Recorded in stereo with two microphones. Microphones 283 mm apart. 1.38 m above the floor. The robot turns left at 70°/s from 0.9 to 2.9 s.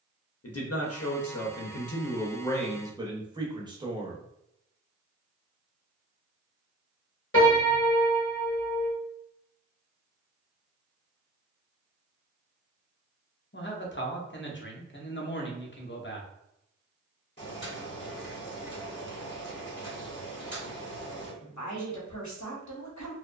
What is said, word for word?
It did not show itself in continual rains, but in frequent storm. We'll have a talk and a drink, and in the morning you can go back. Advise you to purse up to look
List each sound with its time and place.
0.4 s a man speaking: 125° left, 0.5 m; by 4.2 s 15° right, 0.5 m
7.3 s a piano: 45° left (ahead or behind), 1.1 m
13.5 s a man speaking: 40° left (ahead or behind), 0.6 m
17.4 s boiling: 40° left (ahead or behind), 1.3 m
21.4 s a woman speaking: 75° left (ahead or behind), 1.0 m